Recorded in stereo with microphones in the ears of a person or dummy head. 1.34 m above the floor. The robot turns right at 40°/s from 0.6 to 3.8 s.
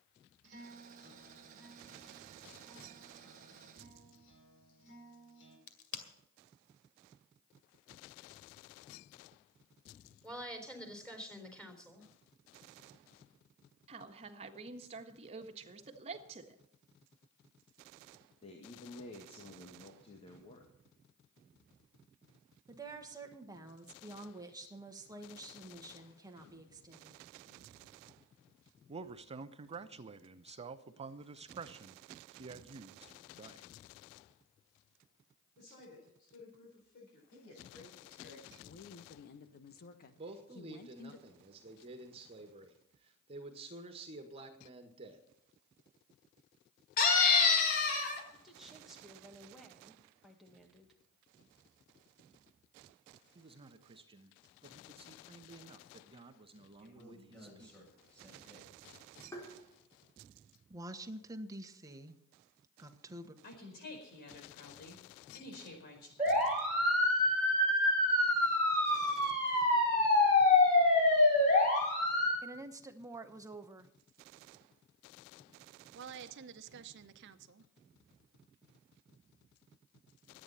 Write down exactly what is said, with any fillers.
While I attend the discussion in the council. How had Irene started the overtures that led to them? They even made some of them help do their work. But there are certain bounds beyond which the most slavish submission cannot be extended. Wolverstone congratulated himself upon the discretion he had used tonight. Beside it stood a group of figures. They had great experience waiting for the end of the Mazurka. Both believed in nothing as they did in slavery. They would sooner see a black man dead. Did Shakespeare run away? I demanded. He was not a Christian, but he could see plainly enough that God was no longer with his people. Washington, D C, October. I can take, he added proudly, any shape I choose. In an instant more, it was over. While I attend the discussion in the council.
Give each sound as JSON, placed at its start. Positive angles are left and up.
{"t": 0.4, "sound": "a guitar", "azimuth_deg": -60, "distance_m": 5.0}
{"t": 5.7, "sound": "a crack", "side_deg": 50, "distance_m": 2.0}
{"t": 10.2, "sound": "a woman speaking", "side_deg": 5, "distance_m": 4.0}
{"t": 13.9, "sound": "a woman speaking", "side_deg": -35, "distance_m": 1.4}
{"t": 18.4, "sound": "a man speaking", "side_deg": 35, "distance_m": 1.7}
{"t": 22.7, "sound": "a woman speaking", "side_deg": -20, "distance_m": 1.7}
{"t": 28.9, "sound": "a man speaking", "side_deg": -30, "distance_m": 0.8}
{"t": 35.6, "sound": "a woman speaking", "side_deg": 60, "distance_m": 4.0}
{"t": 37.3, "sound": "a man speaking", "side_deg": 85, "distance_m": 7.0}
{"t": 38.6, "sound": "a woman speaking", "side_deg": 55, "distance_m": 1.2}
{"t": 40.2, "sound": "a man speaking", "side_deg": -35, "distance_m": 1.6}
{"t": 47.0, "sound": "a scream", "side_deg": 50, "distance_m": 4.0}
{"t": 48.3, "sound": "a woman speaking", "side_deg": 0, "distance_m": 1.9}
{"t": 53.4, "sound": "a man speaking", "side_deg": -30, "distance_m": 0.9}
{"t": 56.8, "sound": "a man speaking", "side_deg": 10, "distance_m": 8.0}
{"t": 59.3, "sound": "tapping", "side_deg": 15, "distance_m": 3.5}
{"t": 60.7, "sound": "a woman speaking", "side_deg": -20, "distance_m": 1.2}
{"t": 63.4, "sound": "a woman speaking", "side_deg": 60, "distance_m": 4.5}
{"t": 66.2, "sound": "a siren", "side_deg": -5, "distance_m": 8.0}
{"t": 72.4, "sound": "a woman speaking", "side_deg": -15, "distance_m": 0.9}
{"t": 75.9, "sound": "a woman speaking", "side_deg": -60, "distance_m": 1.1}